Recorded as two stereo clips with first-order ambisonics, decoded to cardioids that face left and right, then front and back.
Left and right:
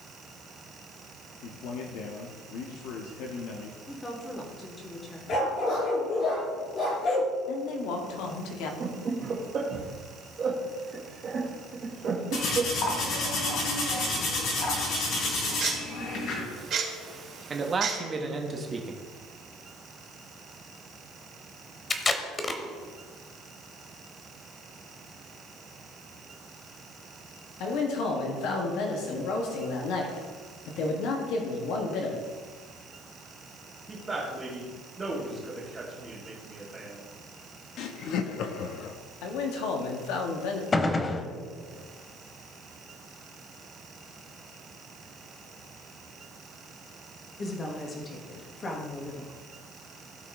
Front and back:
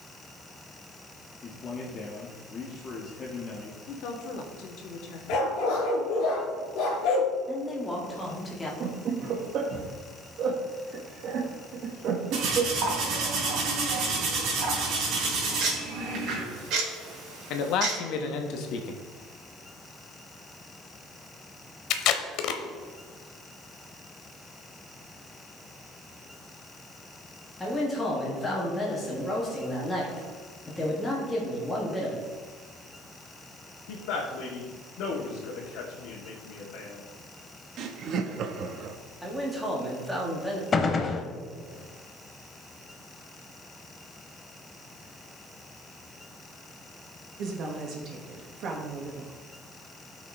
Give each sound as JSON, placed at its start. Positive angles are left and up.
{"t": 1.4, "sound": "a man speaking", "azimuth_deg": 65, "distance_m": 1.2}
{"t": 3.9, "sound": "a woman speaking", "azimuth_deg": 15, "distance_m": 1.8}
{"t": 5.3, "sound": "a dog barking", "azimuth_deg": 35, "distance_m": 3.0}
{"t": 7.5, "sound": "a woman speaking", "azimuth_deg": 80, "distance_m": 1.8}
{"t": 8.8, "sound": "laughter", "azimuth_deg": -145, "distance_m": 1.1}
{"t": 12.3, "sound": "cutlery clinking", "azimuth_deg": 135, "distance_m": 3.0}
{"t": 15.6, "sound": "ticking", "azimuth_deg": -145, "distance_m": 3.5}
{"t": 17.5, "sound": "a man speaking", "azimuth_deg": -25, "distance_m": 1.1}
{"t": 21.9, "sound": "tape being pulled", "azimuth_deg": 20, "distance_m": 0.8}
{"t": 27.6, "sound": "a man speaking", "azimuth_deg": 80, "distance_m": 1.6}
{"t": 33.9, "sound": "a man speaking", "azimuth_deg": -15, "distance_m": 2.0}
{"t": 37.8, "sound": "laughter", "azimuth_deg": 130, "distance_m": 0.8}
{"t": 39.2, "sound": "a man speaking", "azimuth_deg": 95, "distance_m": 1.6}
{"t": 40.7, "sound": "a gunshot", "azimuth_deg": 35, "distance_m": 0.6}
{"t": 47.4, "sound": "a woman speaking", "azimuth_deg": 155, "distance_m": 1.3}